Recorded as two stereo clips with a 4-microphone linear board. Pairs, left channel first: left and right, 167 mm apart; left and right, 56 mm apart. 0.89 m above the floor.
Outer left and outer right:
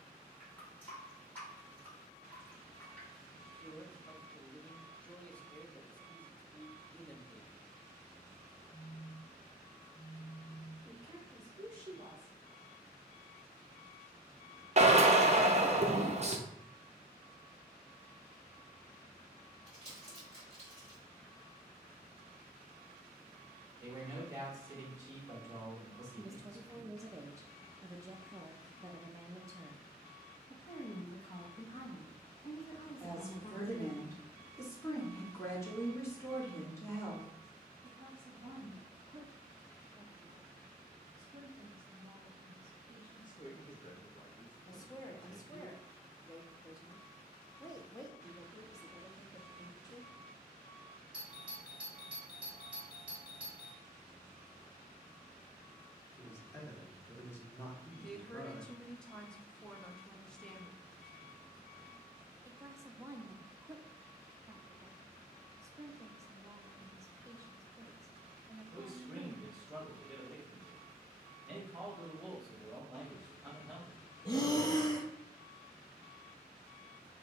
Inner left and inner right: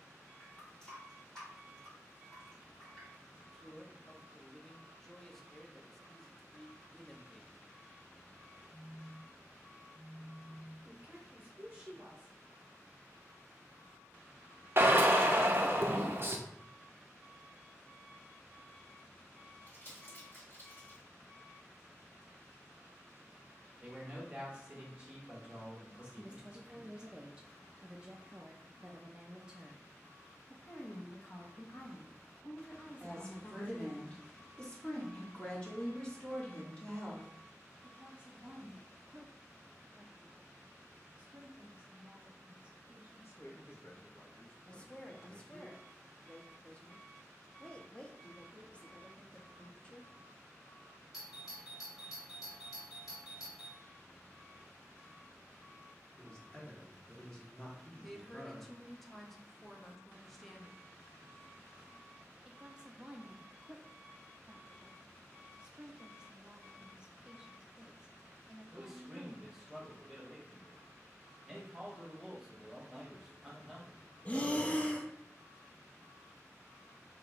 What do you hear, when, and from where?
0.4 s a running tap: 10° left (ahead or behind), 2 m
3.4 s a man speaking: 10° left (ahead or behind), 0.7 m
8.7 s a phone buzzing: 50° left (ahead or behind), 1.3 m
10.8 s a woman speaking: 25° right (ahead or behind), 2 m
14.8 s a drill: 40° right (ahead or behind), 0.6 m
19.7 s crumpling: 40° left (ahead or behind), 2.5 m
23.8 s a man speaking: 20° right (ahead or behind), 2.5 m
26.2 s a woman speaking: 20° right (ahead or behind), 0.5 m
30.5 s a woman speaking: 35° left (ahead or behind), 0.7 m
33.0 s a woman speaking: 15° left (ahead or behind), 1.8 m
37.8 s a woman speaking: 35° right (ahead or behind), 1.4 m
43.2 s a man speaking: 50° left (ahead or behind), 1.1 m
44.7 s a woman speaking: 20° left (ahead or behind), 0.9 m
51.1 s a doorbell: 5° right (ahead or behind), 2.5 m
56.2 s a man speaking: 15° left (ahead or behind), 1.3 m
58.0 s a woman speaking: 5° left (ahead or behind), 0.8 m
62.5 s a woman speaking: 15° right (ahead or behind), 0.8 m
68.7 s a man speaking: 5° right (ahead or behind), 1.6 m
74.2 s breathing: 25° left (ahead or behind), 0.6 m